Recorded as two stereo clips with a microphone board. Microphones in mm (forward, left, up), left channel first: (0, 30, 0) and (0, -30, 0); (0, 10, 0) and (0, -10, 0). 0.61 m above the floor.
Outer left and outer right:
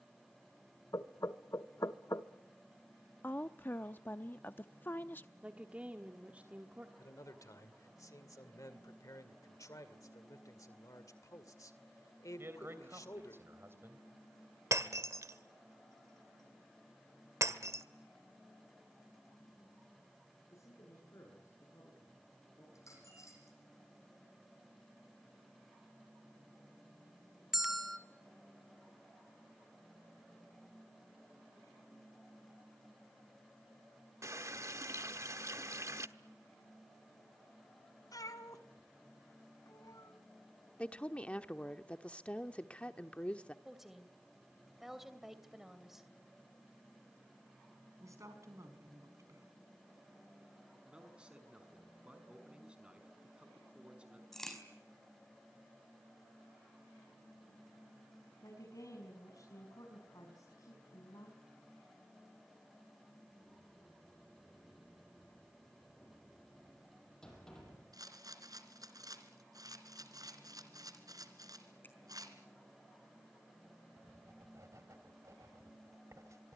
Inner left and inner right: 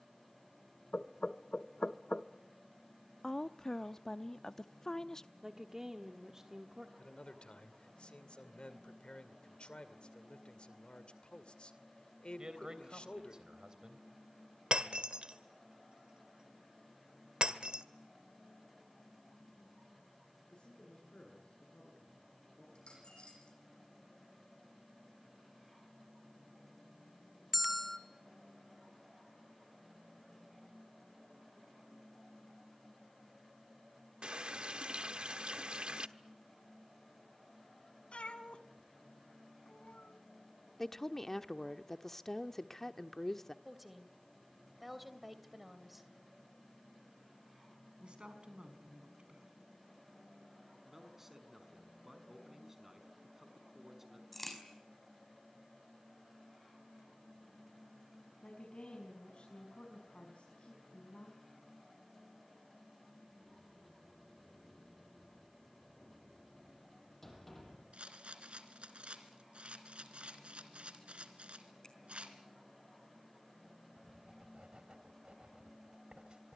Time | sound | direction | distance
0.9 | knocking | 55° left (ahead or behind) | 0.7 m
3.2 | a woman speaking | 30° left (ahead or behind) | 0.6 m
5.4 | a woman speaking | 25° right (ahead or behind) | 1.4 m
7.0 | a man speaking | 65° left (ahead or behind) | 2.5 m
12.4 | a man speaking | 45° right (ahead or behind) | 3.5 m
14.7 | breaking glass | 55° right (ahead or behind) | 1.5 m
20.5 | a man speaking | 50° left (ahead or behind) | 7.5 m
22.8 | a dropped coin | 55° left (ahead or behind) | 9.5 m
27.5 | a bell | 10° right (ahead or behind) | 1.6 m
34.2 | a running tap | 55° right (ahead or behind) | 0.9 m
38.1 | a cat meowing | 80° left | 1.8 m
40.8 | a woman speaking | 20° left (ahead or behind) | 1.1 m
43.6 | a woman speaking | 5° right (ahead or behind) | 2.5 m
48.0 | a woman speaking | 60° right (ahead or behind) | 5 m
50.9 | a man speaking | 20° right (ahead or behind) | 5 m
54.3 | a crack | 5° left (ahead or behind) | 5 m
58.4 | a woman speaking | 75° left (ahead or behind) | 6 m
63.4 | a sliding door | 10° left (ahead or behind) | 7 m
67.9 | a rattle | 85° right | 2.5 m
71.8 | a finger snap | 30° left (ahead or behind) | 4 m
74.0 | writing | 55° right (ahead or behind) | 2 m